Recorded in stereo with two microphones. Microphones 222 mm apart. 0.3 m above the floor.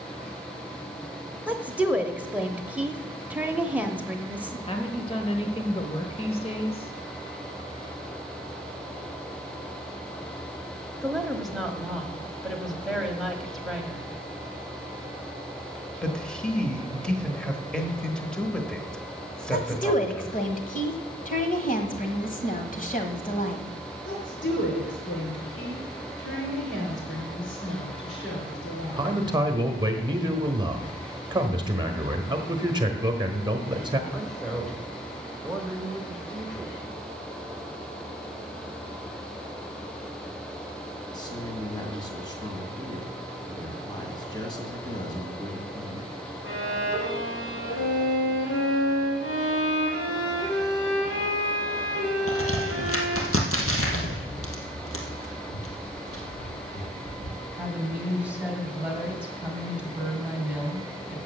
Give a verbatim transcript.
Let's do it, exclaimed Keith, turning a handspring in the snow. Haven't you done anything but work these days? The letter was not long, but it was very like its writer. But he didn't have anything to do with it, said Let's the do doctor. it, exclaimed Keith, turning a handspring in the snow to show his delight. Let's do it, exclaimed Keith, turning a handspring in the snow to show his delight. Time and tide won't wait, neither will love. Come, Mister McElroy, out with your checkbook and don't let's have... I found it. Wondering what the future is. Assuming you have just a strong feeling, it applies just as it does in the real world. Have a new set of levites coming to burn my mill?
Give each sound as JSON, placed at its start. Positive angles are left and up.
{"t": 1.5, "sound": "a woman speaking", "side_deg": -5, "distance_m": 0.9}
{"t": 4.7, "sound": "a woman speaking", "side_deg": 25, "distance_m": 1.0}
{"t": 11.0, "sound": "a woman speaking", "side_deg": 0, "distance_m": 1.3}
{"t": 16.0, "sound": "a man speaking", "side_deg": 5, "distance_m": 1.1}
{"t": 19.5, "sound": "a woman speaking", "side_deg": 35, "distance_m": 1.4}
{"t": 24.1, "sound": "a woman speaking", "side_deg": 55, "distance_m": 5.0}
{"t": 29.0, "sound": "a man speaking", "side_deg": -20, "distance_m": 1.2}
{"t": 34.1, "sound": "a man speaking", "side_deg": 0, "distance_m": 1.6}
{"t": 41.1, "sound": "a man speaking", "side_deg": 20, "distance_m": 2.0}
{"t": 46.4, "sound": "a violin", "side_deg": 75, "distance_m": 4.0}
{"t": 52.3, "sound": "a crack", "side_deg": 85, "distance_m": 1.9}
{"t": 57.6, "sound": "a woman speaking", "side_deg": -5, "distance_m": 2.5}